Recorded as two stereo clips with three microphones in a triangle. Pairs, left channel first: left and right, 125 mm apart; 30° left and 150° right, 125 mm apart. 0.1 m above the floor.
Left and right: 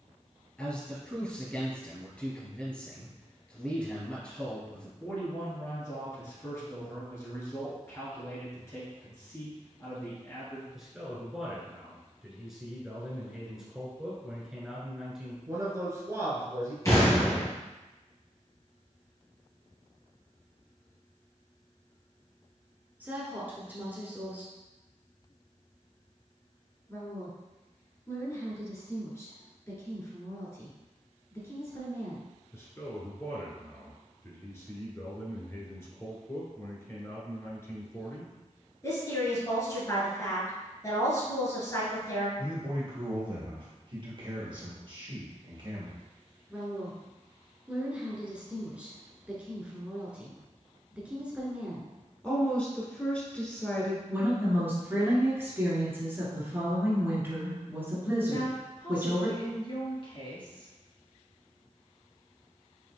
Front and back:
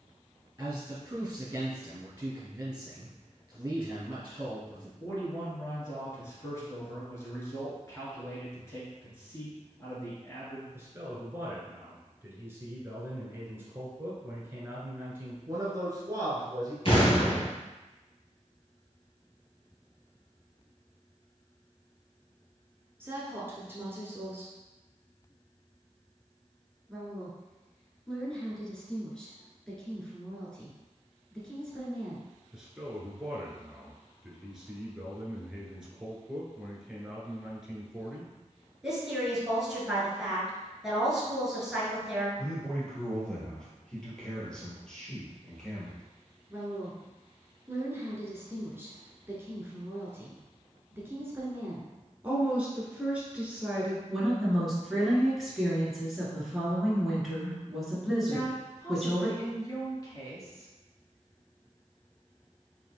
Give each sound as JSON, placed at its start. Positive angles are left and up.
{"t": 0.6, "sound": "a man speaking", "azimuth_deg": 155, "distance_m": 1.5}
{"t": 5.0, "sound": "a man speaking", "azimuth_deg": 60, "distance_m": 1.7}
{"t": 10.7, "sound": "a man speaking", "azimuth_deg": -170, "distance_m": 1.2}
{"t": 15.5, "sound": "a man speaking", "azimuth_deg": -130, "distance_m": 1.3}
{"t": 16.9, "sound": "an explosion", "azimuth_deg": 35, "distance_m": 1.6}
{"t": 23.0, "sound": "a woman speaking", "azimuth_deg": -135, "distance_m": 1.1}
{"t": 26.9, "sound": "a woman speaking", "azimuth_deg": 105, "distance_m": 1.3}
{"t": 32.5, "sound": "a man speaking", "azimuth_deg": 130, "distance_m": 1.2}
{"t": 38.8, "sound": "a woman speaking", "azimuth_deg": 130, "distance_m": 1.7}
{"t": 42.4, "sound": "a man speaking", "azimuth_deg": -55, "distance_m": 2.0}
{"t": 46.5, "sound": "a woman speaking", "azimuth_deg": -150, "distance_m": 1.1}
{"t": 52.2, "sound": "a woman speaking", "azimuth_deg": 150, "distance_m": 1.1}
{"t": 54.1, "sound": "a woman speaking", "azimuth_deg": -65, "distance_m": 1.4}
{"t": 58.3, "sound": "a woman speaking", "azimuth_deg": 70, "distance_m": 1.5}